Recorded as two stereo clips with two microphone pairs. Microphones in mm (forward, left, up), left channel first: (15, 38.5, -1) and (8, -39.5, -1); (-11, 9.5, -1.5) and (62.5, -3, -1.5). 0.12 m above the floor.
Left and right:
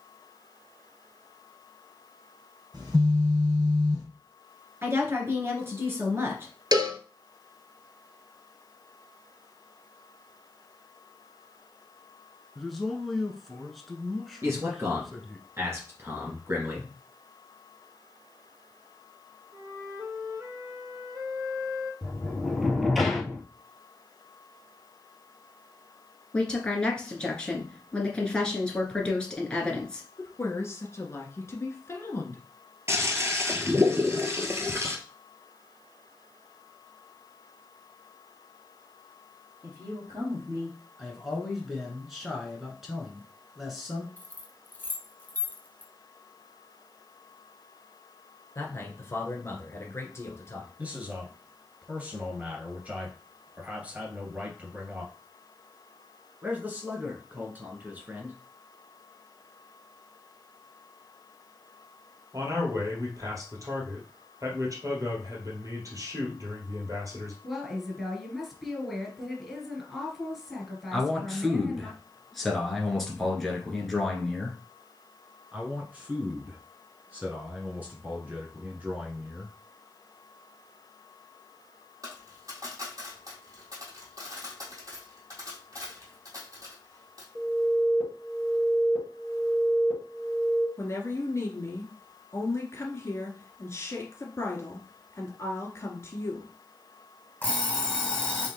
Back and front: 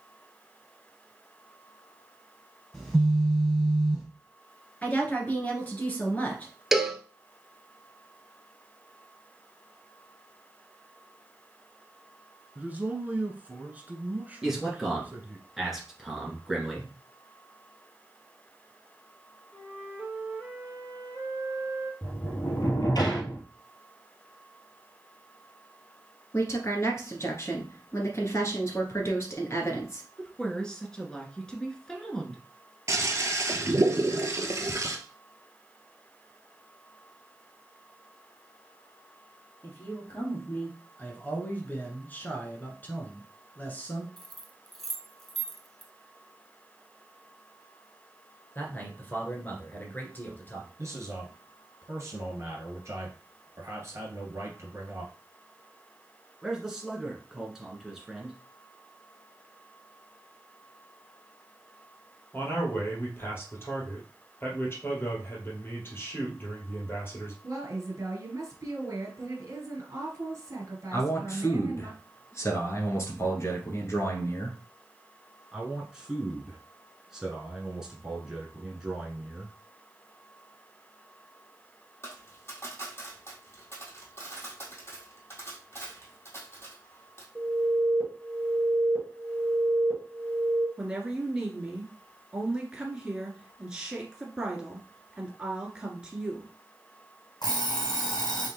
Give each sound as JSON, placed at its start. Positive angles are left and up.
{"t": 2.7, "sound": "a phone buzzing", "azimuth_deg": -105, "distance_m": 2.5}
{"t": 4.8, "sound": "a woman speaking", "azimuth_deg": -130, "distance_m": 2.0}
{"t": 6.7, "sound": "a cowbell", "azimuth_deg": -90, "distance_m": 0.7}
{"t": 12.6, "sound": "a man speaking", "azimuth_deg": 0, "distance_m": 1.1}
{"t": 14.4, "sound": "a man speaking", "azimuth_deg": -90, "distance_m": 2.0}
{"t": 19.5, "sound": "a flute", "azimuth_deg": -130, "distance_m": 3.0}
{"t": 22.0, "sound": "a sliding door", "azimuth_deg": 175, "distance_m": 0.9}
{"t": 26.3, "sound": "a woman speaking", "azimuth_deg": 155, "distance_m": 1.5}
{"t": 30.2, "sound": "a woman speaking", "azimuth_deg": 95, "distance_m": 1.2}
{"t": 32.9, "sound": "a toilet flushing", "azimuth_deg": -45, "distance_m": 0.9}
{"t": 39.6, "sound": "a woman speaking", "azimuth_deg": -135, "distance_m": 2.5}
{"t": 41.0, "sound": "a man speaking", "azimuth_deg": 180, "distance_m": 1.5}
{"t": 44.2, "sound": "keys jangling", "azimuth_deg": 80, "distance_m": 1.0}
{"t": 48.5, "sound": "a man speaking", "azimuth_deg": 120, "distance_m": 1.8}
{"t": 50.8, "sound": "a man speaking", "azimuth_deg": -30, "distance_m": 2.0}
{"t": 56.4, "sound": "a man speaking", "azimuth_deg": -80, "distance_m": 1.7}
{"t": 62.3, "sound": "a man speaking", "azimuth_deg": -135, "distance_m": 2.5}
{"t": 67.4, "sound": "a woman speaking", "azimuth_deg": -5, "distance_m": 1.9}
{"t": 70.9, "sound": "a man speaking", "azimuth_deg": 170, "distance_m": 1.6}
{"t": 75.5, "sound": "a man speaking", "azimuth_deg": -70, "distance_m": 1.1}
{"t": 82.0, "sound": "a dropped coin", "azimuth_deg": -135, "distance_m": 2.5}
{"t": 87.3, "sound": "an alarm", "azimuth_deg": -125, "distance_m": 2.5}
{"t": 90.8, "sound": "a woman speaking", "azimuth_deg": 60, "distance_m": 1.6}
{"t": 97.4, "sound": "an alarm clock", "azimuth_deg": 155, "distance_m": 2.5}